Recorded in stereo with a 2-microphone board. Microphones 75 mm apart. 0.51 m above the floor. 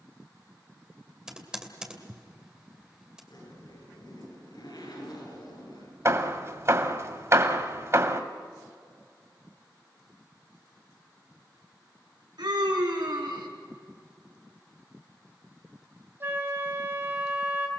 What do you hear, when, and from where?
1.3 s typing on a keyboard: 10° right (ahead or behind), 2.5 m
3.3 s a zipper: 85° left, 8 m
6.0 s hammering: 40° right (ahead or behind), 1.2 m
12.4 s a scream: 75° right (ahead or behind), 5.5 m
16.2 s a flute: 30° right (ahead or behind), 3 m